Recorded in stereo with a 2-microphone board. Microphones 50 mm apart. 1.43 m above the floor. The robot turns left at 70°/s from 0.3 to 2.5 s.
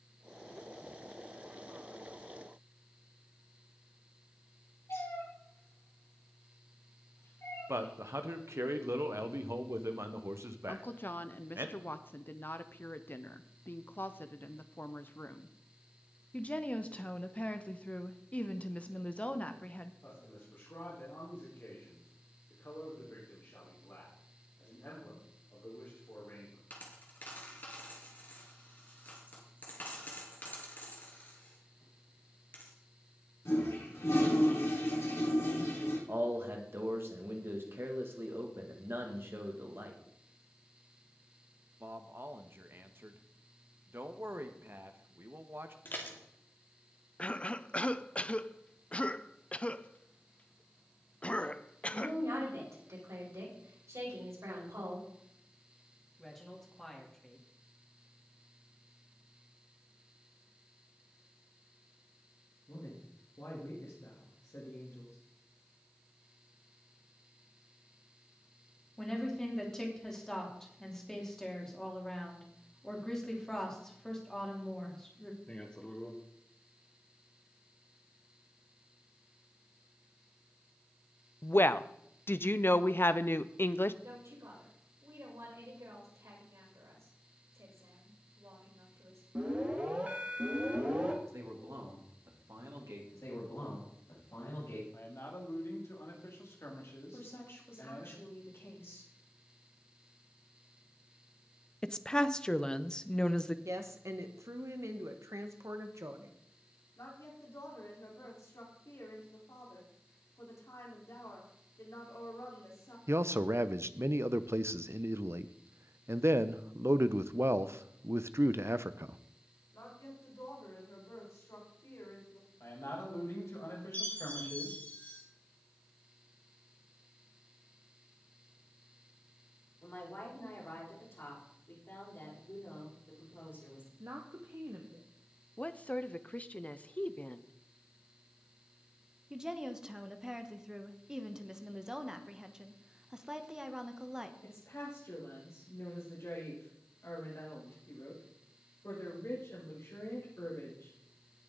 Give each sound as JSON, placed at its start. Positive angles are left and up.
{"t": 4.9, "sound": "a cat meowing", "side_deg": 75, "distance_m": 6.5}
{"t": 7.7, "sound": "a man speaking", "side_deg": -65, "distance_m": 1.0}
{"t": 10.7, "sound": "a woman speaking", "side_deg": 45, "distance_m": 0.7}
{"t": 16.3, "sound": "a woman speaking", "side_deg": 25, "distance_m": 0.8}
{"t": 20.0, "sound": "a man speaking", "side_deg": 55, "distance_m": 4.0}
{"t": 26.7, "sound": "a dropped coin", "side_deg": 35, "distance_m": 3.0}
{"t": 33.5, "sound": "a toilet flushing", "side_deg": 65, "distance_m": 6.0}
{"t": 36.1, "sound": "a man speaking", "side_deg": -50, "distance_m": 2.0}
{"t": 41.8, "sound": "a man speaking", "side_deg": -50, "distance_m": 1.2}
{"t": 45.9, "sound": "dishes clattering", "side_deg": 45, "distance_m": 2.0}
{"t": 47.2, "sound": "a cough", "side_deg": 25, "distance_m": 0.5}
{"t": 51.9, "sound": "a woman speaking", "side_deg": -80, "distance_m": 5.5}
{"t": 56.2, "sound": "a man speaking", "side_deg": 5, "distance_m": 3.0}
{"t": 62.7, "sound": "a man speaking", "side_deg": 80, "distance_m": 3.0}
{"t": 69.0, "sound": "a woman speaking", "side_deg": 10, "distance_m": 3.0}
{"t": 75.5, "sound": "a man speaking", "side_deg": 20, "distance_m": 1.2}
{"t": 81.4, "sound": "a woman speaking", "side_deg": 50, "distance_m": 0.5}
{"t": 84.0, "sound": "a woman speaking", "side_deg": -85, "distance_m": 7.0}
{"t": 89.3, "sound": "an alarm", "side_deg": -30, "distance_m": 2.0}
{"t": 91.2, "sound": "a man speaking", "side_deg": -80, "distance_m": 3.0}
{"t": 93.1, "sound": "a man speaking", "side_deg": 80, "distance_m": 6.5}
{"t": 94.9, "sound": "a man speaking", "side_deg": 60, "distance_m": 2.5}
{"t": 97.1, "sound": "a woman speaking", "side_deg": 55, "distance_m": 3.5}
{"t": 101.8, "sound": "a woman speaking", "side_deg": 15, "distance_m": 0.6}
{"t": 103.7, "sound": "a woman speaking", "side_deg": -75, "distance_m": 1.3}
{"t": 107.0, "sound": "a woman speaking", "side_deg": 85, "distance_m": 4.0}
{"t": 113.1, "sound": "a man speaking", "side_deg": -60, "distance_m": 0.6}
{"t": 119.7, "sound": "a woman speaking", "side_deg": 70, "distance_m": 5.0}
{"t": 122.6, "sound": "a man speaking", "side_deg": 80, "distance_m": 5.5}
{"t": 123.9, "sound": "a chime", "side_deg": 35, "distance_m": 3.0}
{"t": 129.8, "sound": "a woman speaking", "side_deg": 50, "distance_m": 5.0}
{"t": 134.0, "sound": "a woman speaking", "side_deg": -60, "distance_m": 1.1}
{"t": 135.6, "sound": "a woman speaking", "side_deg": 30, "distance_m": 0.6}
{"t": 139.3, "sound": "a woman speaking", "side_deg": -15, "distance_m": 1.0}
{"t": 144.4, "sound": "a woman speaking", "side_deg": 70, "distance_m": 6.0}